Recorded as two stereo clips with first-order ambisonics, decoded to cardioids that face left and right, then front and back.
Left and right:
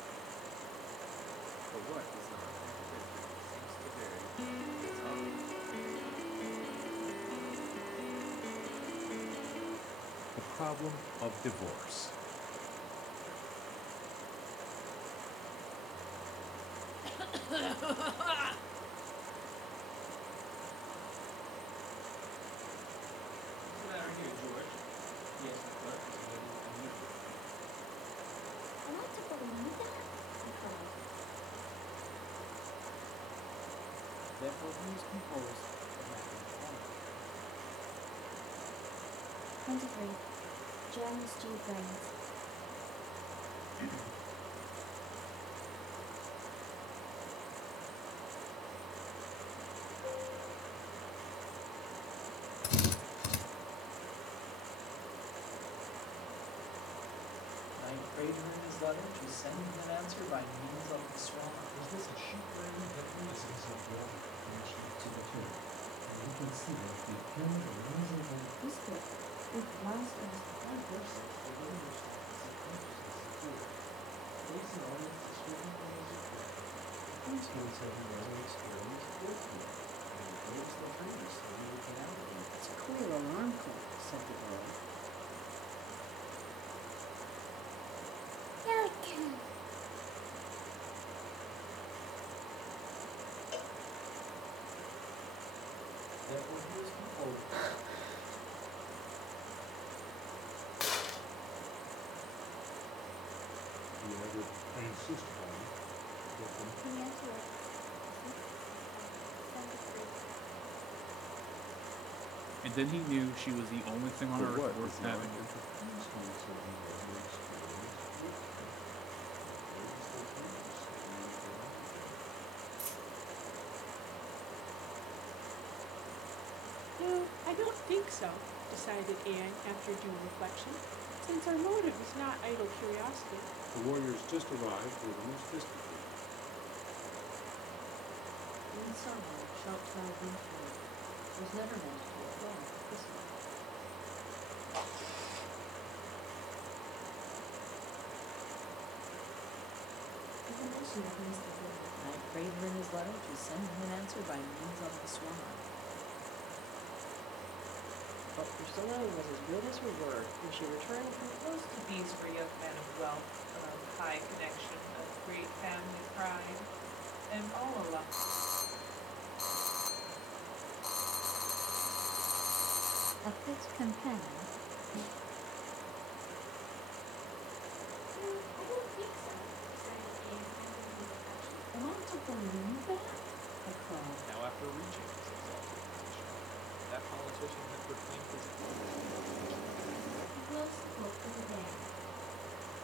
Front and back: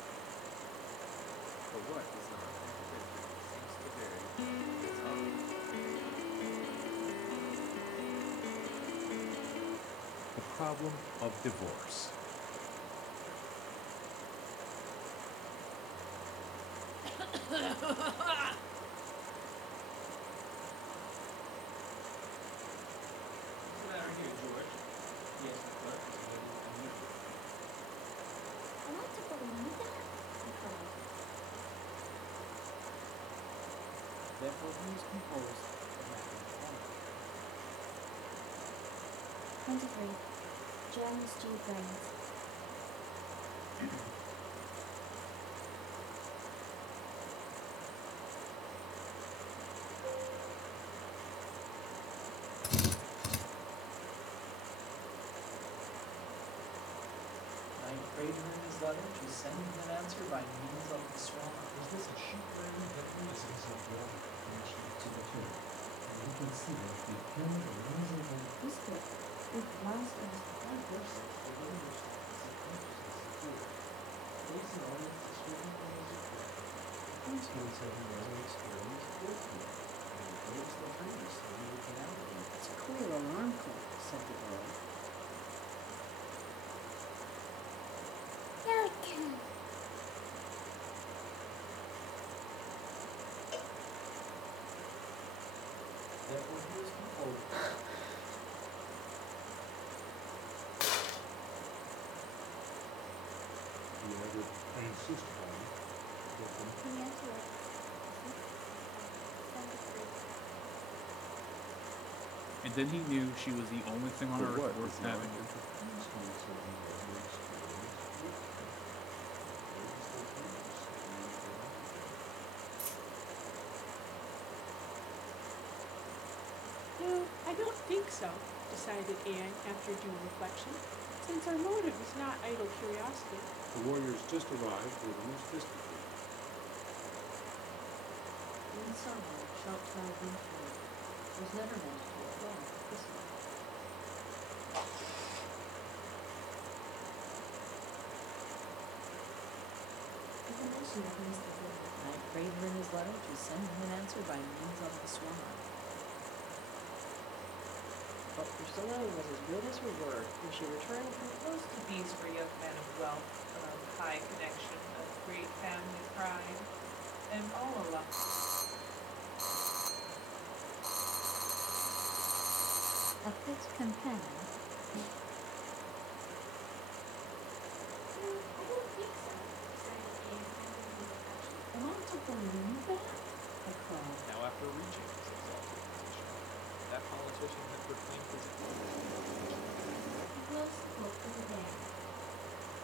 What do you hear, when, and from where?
1.7 s a man speaking: 45° right, 1.5 m
4.4 s a piano: 10° left, 0.5 m
10.4 s a man speaking: 35° left, 0.7 m
17.0 s a cough: 175° left, 0.8 m
23.6 s a man speaking: 150° right, 7.5 m
28.9 s a woman speaking: 105° left, 2.5 m
34.4 s a man speaking: 155° left, 0.9 m
39.7 s a woman speaking: 170° right, 1.0 m
43.8 s throat clearing: 145° left, 3.5 m
50.0 s a piano: 125° right, 5 m
52.6 s a drill: 85° left, 2 m
57.7 s a man speaking: 110° left, 3.5 m
61.7 s a man speaking: 175° left, 2.5 m
63.9 s a man speaking: 130° right, 6.5 m
68.6 s a woman speaking: 165° right, 6 m
70.5 s a man speaking: 150° right, 5 m
77.2 s a man speaking: 125° right, 3 m
82.5 s a man speaking: 120° right, 1.3 m
88.7 s a child speaking: 40° right, 0.9 m
93.5 s a cowbell: 65° left, 1.4 m
96.2 s a man speaking: 145° right, 4.5 m
97.5 s breathing: 135° right, 2 m
100.8 s a gunshot: 25° left, 0.7 m
104.0 s a man speaking: 170° left, 1.6 m
106.8 s a woman speaking: 130° left, 2.5 m
112.6 s a man speaking: 80° right, 0.7 m
114.4 s a man speaking: 130° left, 0.5 m
115.8 s a man speaking: 175° right, 3.5 m
122.8 s a dropped coin: 155° right, 4 m
127.0 s a woman speaking: 95° right, 1.2 m
133.7 s a man speaking: 140° left, 2 m
138.7 s a woman speaking: 145° right, 2.5 m
144.7 s a crack: 140° right, 9 m
150.5 s a woman speaking: 165° right, 7 m
151.9 s a man speaking: 165° left, 1.0 m
158.4 s a woman speaking: 110° right, 1.5 m
161.4 s a woman speaking: 135° right, 4 m
168.1 s a doorbell: 130° left, 0.9 m
173.2 s a woman speaking: 105° right, 0.8 m
174.9 s a snare drum: 160° right, 9 m
178.2 s a woman speaking: 155° left, 3.5 m
181.7 s a woman speaking: 165° left, 3.5 m
184.2 s a man speaking: 15° right, 1.4 m
188.6 s boiling: 150° right, 6.5 m
190.3 s a woman speaking: 160° right, 7 m